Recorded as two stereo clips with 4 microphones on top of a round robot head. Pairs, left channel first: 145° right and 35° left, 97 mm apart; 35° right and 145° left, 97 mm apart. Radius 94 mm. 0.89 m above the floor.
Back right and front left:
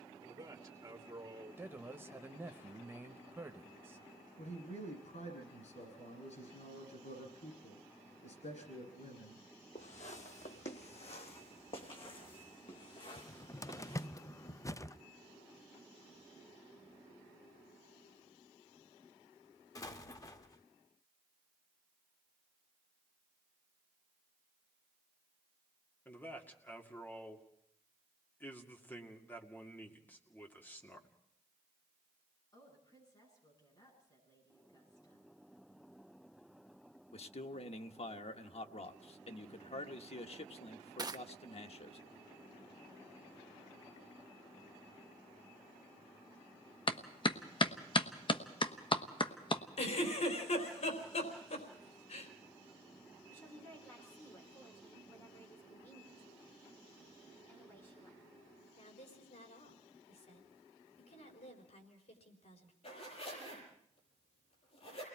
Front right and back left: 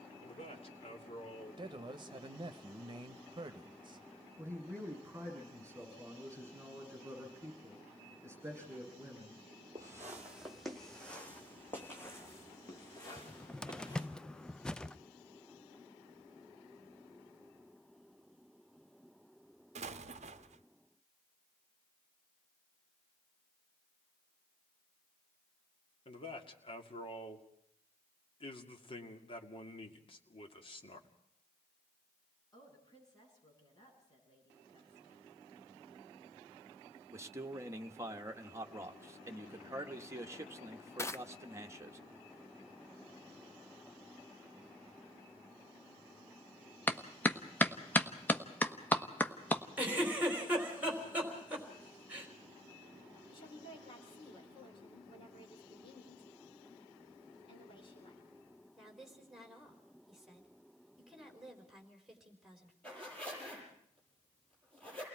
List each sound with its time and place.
0.2 s a man speaking: 25° right, 3 m
1.6 s a man speaking: 105° left, 0.8 m
4.4 s a man speaking: 150° right, 9.5 m
9.8 s footsteps: 155° right, 1.4 m; by 14.1 s 95° right, 4.5 m
13.2 s a cupboard door: 115° right, 0.6 m
19.8 s an explosion: 160° left, 0.6 m
26.1 s a man speaking: 70° right, 2.5 m
32.5 s a woman speaking: 90° right, 9.5 m
37.1 s a man speaking: 155° right, 1.3 m
41.0 s crushing: 15° left, 1.1 m
46.9 s a clap: 110° right, 1.3 m
49.8 s a giggle: 140° right, 4 m
53.3 s a woman speaking: 75° right, 4 m
58.8 s a woman speaking: 130° right, 4.5 m
62.8 s a zipper: 115° right, 8.5 m